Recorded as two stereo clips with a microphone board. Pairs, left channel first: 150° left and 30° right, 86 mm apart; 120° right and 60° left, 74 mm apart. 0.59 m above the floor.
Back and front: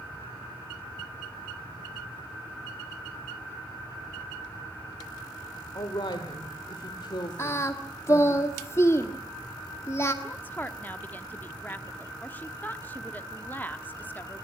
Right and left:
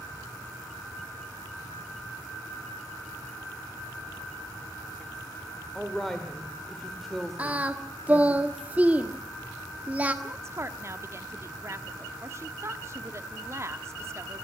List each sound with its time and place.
5.8 s a woman speaking: 150° left, 1.7 m
7.4 s singing: 115° left, 1.5 m
10.2 s a woman speaking: 90° left, 0.9 m